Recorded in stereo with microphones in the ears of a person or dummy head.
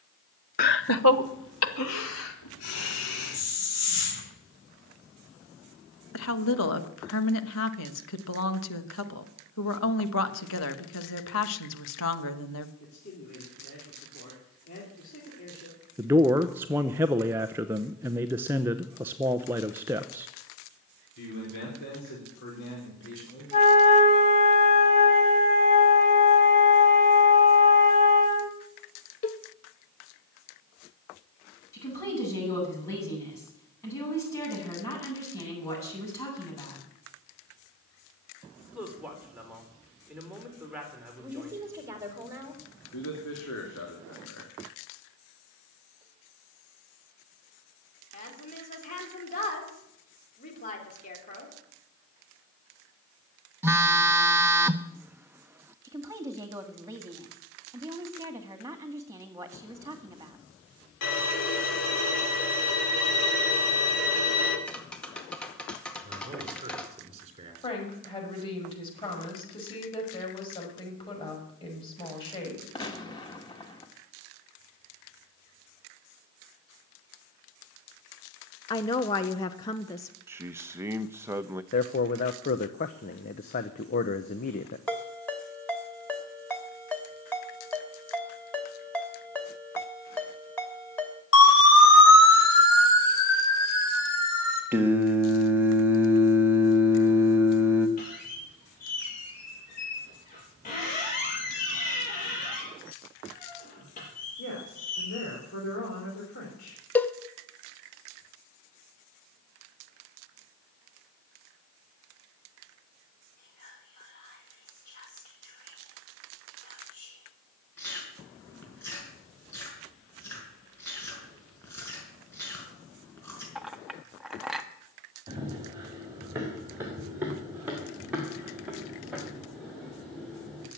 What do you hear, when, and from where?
0.6 s laughter: 30° left (ahead or behind), 0.5 m; by 3.4 s 80° left, 4.5 m
3.3 s a hiss: 55° left (ahead or behind), 8 m
6.1 s a woman speaking: 85° left, 1.2 m
12.8 s a man speaking: 45° left (ahead or behind), 3.5 m
16.0 s a man speaking: 15° right (ahead or behind), 0.8 m
21.2 s a man speaking: 55° left (ahead or behind), 4.5 m
23.5 s a flute: 35° left (ahead or behind), 3 m
29.2 s a cowbell: 40° left (ahead or behind), 0.6 m
31.7 s a woman speaking: 15° left (ahead or behind), 9.5 m
38.6 s a man speaking: 5° right (ahead or behind), 4 m
41.2 s a woman speaking: 15° right (ahead or behind), 4 m
42.9 s a man speaking: 80° left, 2 m
48.1 s a woman speaking: 45° left (ahead or behind), 4 m
53.6 s a phone buzzing: 15° right (ahead or behind), 0.7 m
55.8 s a woman speaking: 15° right (ahead or behind), 2.0 m
61.0 s a violin: 70° left (ahead or behind), 3 m
64.7 s tapping: 5° left (ahead or behind), 2 m
66.0 s a man speaking: 35° right (ahead or behind), 3.5 m
67.6 s a woman speaking: 30° left (ahead or behind), 6 m
72.8 s a gunshot: 20° left (ahead or behind), 2 m
78.7 s a woman speaking: 25° left (ahead or behind), 1.0 m
80.3 s a man speaking: 15° right (ahead or behind), 0.8 m
81.7 s a man speaking: 35° left (ahead or behind), 0.8 m
84.9 s a ringtone: 10° left (ahead or behind), 2 m
91.3 s a siren: 75° left (ahead or behind), 4.5 m; by 94.6 s 70° left (ahead or behind), 6 m
94.7 s singing: 10° right (ahead or behind), 1.5 m
98.0 s a squeak: 40° left (ahead or behind), 7 m
104.4 s a woman speaking: 60° left (ahead or behind), 4 m
107.0 s a cowbell: 10° left (ahead or behind), 0.7 m
113.4 s whispering: 40° left (ahead or behind), 2 m
117.8 s chewing: 15° left (ahead or behind), 6 m
123.5 s a clink: 5° right (ahead or behind), 1.3 m
125.3 s running footsteps: 20° right (ahead or behind), 6.5 m; by 130.7 s 5° left (ahead or behind), 6.5 m